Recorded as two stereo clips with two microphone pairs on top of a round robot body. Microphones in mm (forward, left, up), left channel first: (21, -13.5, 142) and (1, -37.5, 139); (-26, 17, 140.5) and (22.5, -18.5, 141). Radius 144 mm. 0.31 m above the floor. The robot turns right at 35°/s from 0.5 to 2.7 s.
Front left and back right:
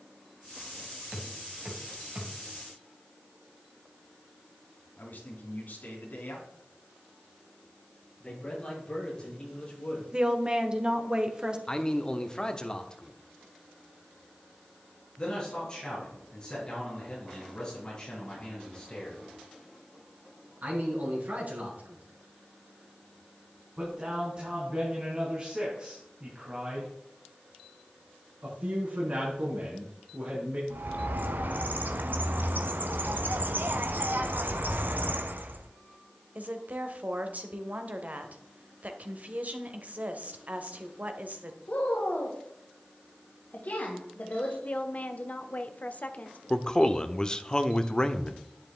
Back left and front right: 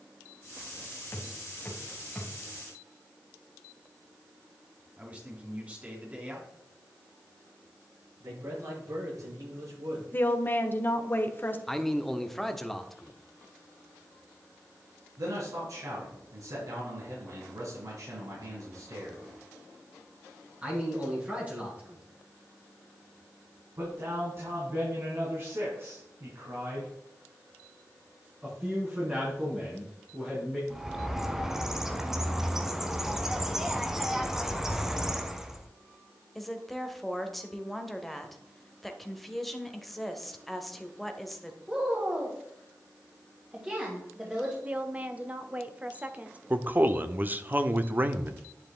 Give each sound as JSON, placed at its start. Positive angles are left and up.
{"t": 1.1, "sound": "knocking", "azimuth_deg": 180, "distance_m": 3.0}
{"t": 5.0, "sound": "a man speaking", "azimuth_deg": 30, "distance_m": 3.5}
{"t": 8.2, "sound": "a man speaking", "azimuth_deg": -10, "distance_m": 7.0}
{"t": 10.1, "sound": "a woman speaking", "azimuth_deg": -175, "distance_m": 1.9}
{"t": 11.7, "sound": "a man speaking", "azimuth_deg": 70, "distance_m": 1.5}
{"t": 15.2, "sound": "a man speaking", "azimuth_deg": -15, "distance_m": 6.0}
{"t": 20.6, "sound": "a man speaking", "azimuth_deg": -100, "distance_m": 5.5}
{"t": 23.8, "sound": "a man speaking", "azimuth_deg": -75, "distance_m": 4.5}
{"t": 28.4, "sound": "a man speaking", "azimuth_deg": -105, "distance_m": 5.0}
{"t": 30.7, "sound": "a bird", "azimuth_deg": -120, "distance_m": 1.0}
{"t": 36.4, "sound": "a woman speaking", "azimuth_deg": -130, "distance_m": 1.9}
{"t": 41.7, "sound": "a woman speaking", "azimuth_deg": 35, "distance_m": 3.0}
{"t": 44.6, "sound": "a woman speaking", "azimuth_deg": 25, "distance_m": 1.4}
{"t": 46.5, "sound": "a man speaking", "azimuth_deg": -5, "distance_m": 1.1}